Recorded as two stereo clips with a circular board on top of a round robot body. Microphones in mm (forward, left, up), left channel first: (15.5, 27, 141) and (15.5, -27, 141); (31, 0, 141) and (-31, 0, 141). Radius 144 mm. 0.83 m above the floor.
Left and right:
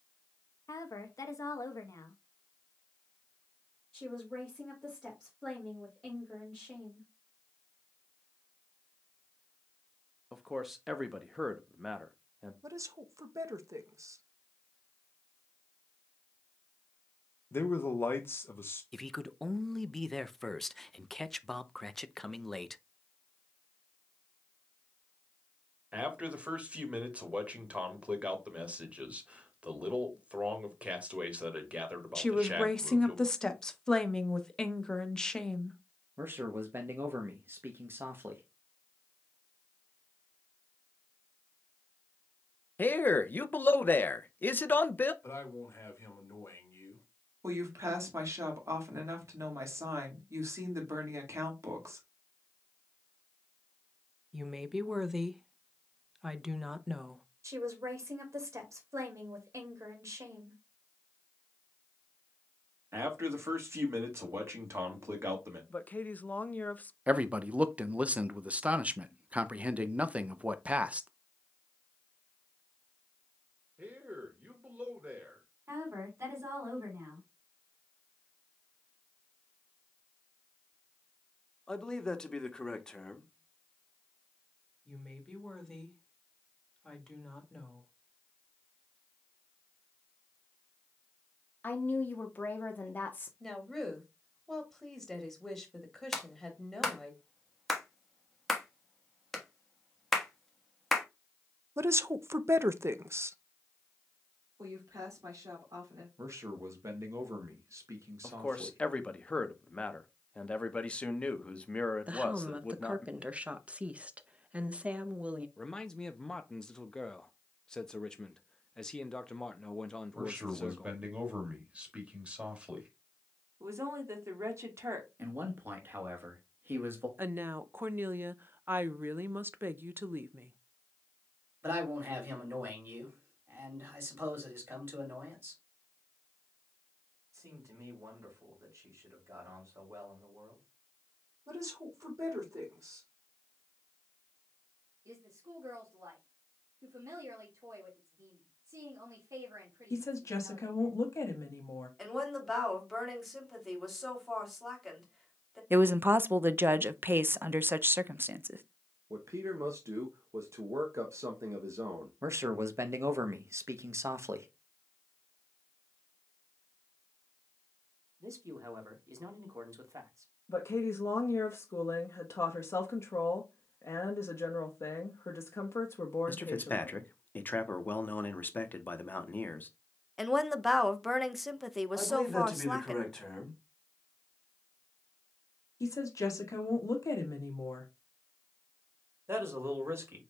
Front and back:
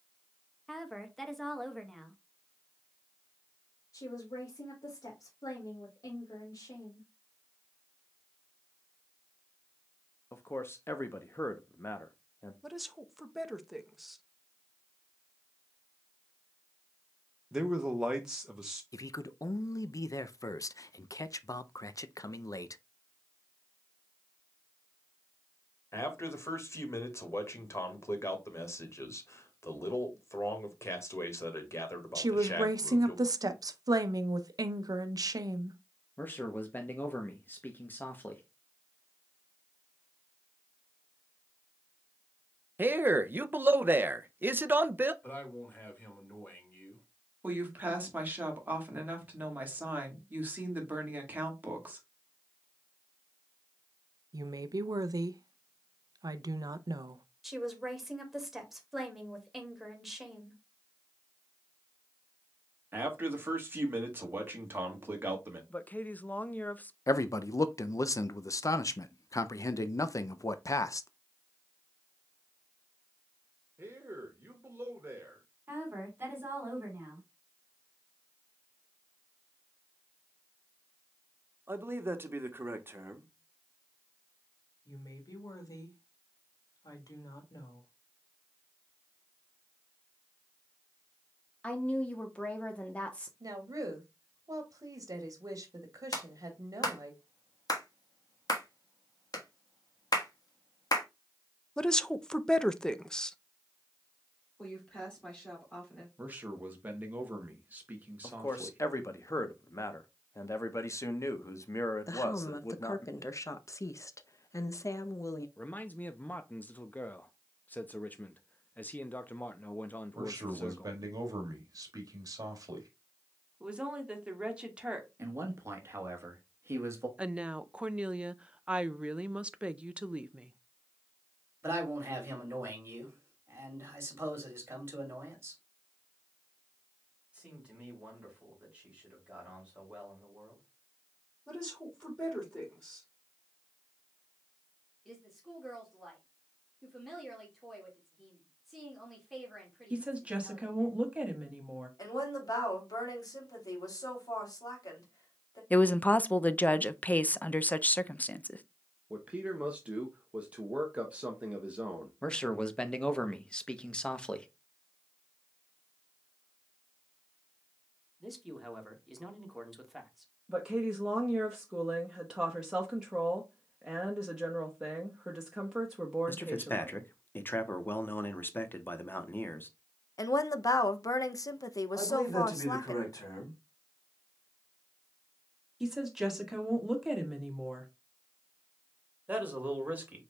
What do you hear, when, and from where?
0.7 s a woman speaking: 85° left, 1.0 m
3.9 s a woman speaking: straight ahead, 1.9 m
10.3 s a man speaking: 10° right, 0.8 m
12.6 s a woman speaking: 95° right, 0.8 m
17.5 s a man speaking: 105° left, 0.8 m
18.9 s a man speaking: 5° left, 0.6 m
25.9 s a man speaking: 30° right, 1.6 m
32.1 s a woman speaking: 165° left, 0.8 m
36.2 s a man speaking: 55° right, 0.9 m
42.8 s a man speaking: 130° left, 0.5 m
45.2 s a man speaking: 55° left, 1.9 m
47.4 s a woman speaking: 120° right, 1.8 m
54.3 s a woman speaking: 175° right, 0.6 m
57.4 s a woman speaking: 95° right, 1.9 m
62.9 s a man speaking: 125° right, 1.5 m
65.7 s a woman speaking: 45° left, 0.6 m
67.1 s a man speaking: 30° right, 0.5 m
73.8 s a man speaking: 145° right, 1.3 m
75.7 s a woman speaking: 125° right, 3 m
81.7 s a man speaking: 160° left, 1.1 m
84.8 s a woman speaking: 10° left, 1.9 m
91.6 s a woman speaking: 55° left, 0.9 m
93.4 s a woman speaking: straight behind, 1.5 m
96.1 s a clap: straight ahead, 1.4 m
101.8 s a woman speaking: 80° right, 0.6 m
104.6 s a woman speaking: 75° right, 2.5 m
106.2 s a man speaking: 120° right, 0.9 m
108.2 s a man speaking: 25° left, 1.0 m
112.1 s a woman speaking: 30° right, 0.8 m
115.6 s a man speaking: 25° left, 0.7 m
120.2 s a man speaking: 160° right, 1.6 m
123.6 s a woman speaking: 110° right, 1.5 m
125.2 s a man speaking: 135° right, 1.4 m
127.2 s a woman speaking: 115° right, 0.5 m
131.6 s a man speaking: 135° right, 2.5 m
137.3 s a man speaking: 110° right, 3 m
141.5 s a woman speaking: 80° right, 3.5 m
145.1 s a woman speaking: 90° right, 1.9 m
149.9 s a woman speaking: 110° left, 1.5 m
152.0 s a woman speaking: 5° right, 3 m
155.7 s a woman speaking: 60° right, 0.5 m
159.1 s a man speaking: 115° right, 0.8 m
162.2 s a man speaking: 75° right, 0.8 m
168.2 s a man speaking: 95° right, 1.5 m
170.5 s a woman speaking: 100° left, 0.9 m
176.3 s a man speaking: 45° left, 1.0 m
180.2 s a woman speaking: 5° right, 0.6 m
181.9 s a man speaking: 10° left, 2.5 m
185.8 s a woman speaking: 95° left, 1.8 m
189.3 s a man speaking: 120° right, 1.9 m